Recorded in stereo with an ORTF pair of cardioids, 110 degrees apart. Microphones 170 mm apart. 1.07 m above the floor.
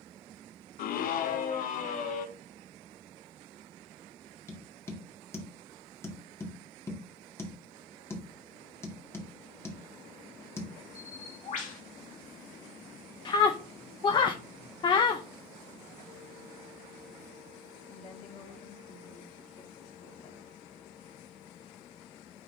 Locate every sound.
0.8 s a scream: 70° left, 0.7 m; by 2.2 s 55° left, 1.8 m
4.5 s tapping: 15° left, 1.9 m
10.9 s a bird: 55° left, 2 m
13.2 s a scream: 30° left, 0.6 m
17.9 s a woman speaking: 45° left, 2.5 m